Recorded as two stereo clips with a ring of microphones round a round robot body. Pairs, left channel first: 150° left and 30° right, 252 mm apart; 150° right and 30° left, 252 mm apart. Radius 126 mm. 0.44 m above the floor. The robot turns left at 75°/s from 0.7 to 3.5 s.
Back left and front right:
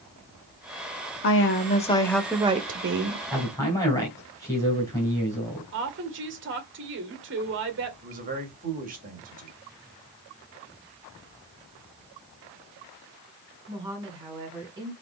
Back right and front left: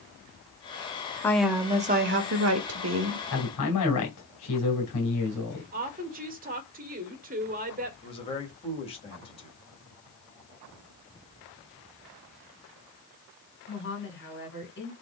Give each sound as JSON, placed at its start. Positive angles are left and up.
{"t": 1.2, "sound": "a woman speaking", "azimuth_deg": 130, "distance_m": 1.4}
{"t": 3.3, "sound": "a man speaking", "azimuth_deg": -115, "distance_m": 3.0}
{"t": 5.7, "sound": "a woman speaking", "azimuth_deg": -15, "distance_m": 1.8}
{"t": 8.0, "sound": "a man speaking", "azimuth_deg": -85, "distance_m": 2.5}
{"t": 13.7, "sound": "a woman speaking", "azimuth_deg": -105, "distance_m": 4.0}